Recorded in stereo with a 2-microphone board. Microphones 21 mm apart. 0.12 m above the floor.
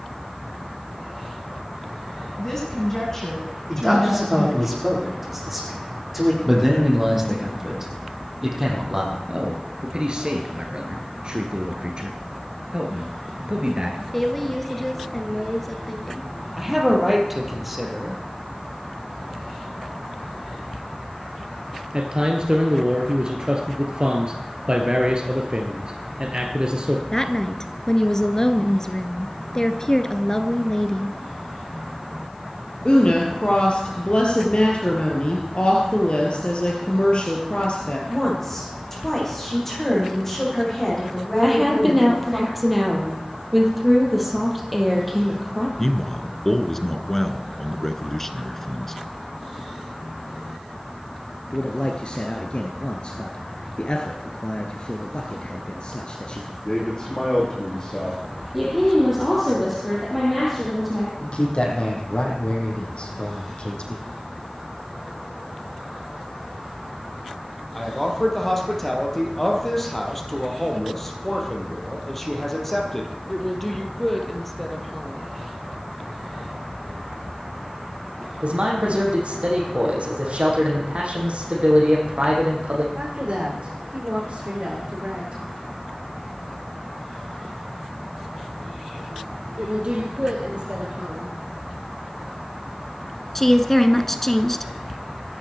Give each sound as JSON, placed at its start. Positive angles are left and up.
{"t": 2.4, "sound": "a woman speaking", "side_deg": 20, "distance_m": 9.0}
{"t": 3.7, "sound": "a man speaking", "side_deg": -10, "distance_m": 8.0}
{"t": 6.5, "sound": "a man speaking", "side_deg": -15, "distance_m": 5.0}
{"t": 9.3, "sound": "a man speaking", "side_deg": -45, "distance_m": 2.5}
{"t": 14.1, "sound": "a woman speaking", "side_deg": 5, "distance_m": 2.0}
{"t": 16.6, "sound": "a man speaking", "side_deg": -5, "distance_m": 3.5}
{"t": 21.9, "sound": "a man speaking", "side_deg": -40, "distance_m": 2.0}
{"t": 27.1, "sound": "a woman speaking", "side_deg": 25, "distance_m": 1.5}
{"t": 32.9, "sound": "a woman speaking", "side_deg": 55, "distance_m": 3.0}
{"t": 38.1, "sound": "a woman speaking", "side_deg": 15, "distance_m": 8.0}
{"t": 41.4, "sound": "a woman speaking", "side_deg": 0, "distance_m": 4.0}
{"t": 45.8, "sound": "a man speaking", "side_deg": 15, "distance_m": 1.2}
{"t": 51.5, "sound": "a man speaking", "side_deg": 50, "distance_m": 1.7}
{"t": 56.6, "sound": "a man speaking", "side_deg": 30, "distance_m": 7.0}
{"t": 58.5, "sound": "a woman speaking", "side_deg": 0, "distance_m": 5.0}
{"t": 61.2, "sound": "a man speaking", "side_deg": 55, "distance_m": 4.5}
{"t": 67.8, "sound": "a man speaking", "side_deg": 10, "distance_m": 4.0}
{"t": 73.3, "sound": "a woman speaking", "side_deg": 10, "distance_m": 3.0}
{"t": 78.4, "sound": "a man speaking", "side_deg": -70, "distance_m": 5.0}
{"t": 83.0, "sound": "a woman speaking", "side_deg": -70, "distance_m": 7.0}
{"t": 89.6, "sound": "a woman speaking", "side_deg": -60, "distance_m": 3.0}
{"t": 93.3, "sound": "a woman speaking", "side_deg": 15, "distance_m": 1.2}